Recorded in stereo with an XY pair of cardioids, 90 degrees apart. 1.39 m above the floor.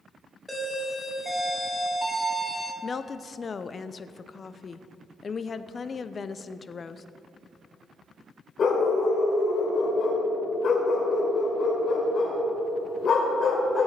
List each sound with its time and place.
0.5 s a doorbell: straight ahead, 1.9 m
2.8 s a woman speaking: 45° left, 0.5 m
8.6 s a dog barking: 55° left, 2.5 m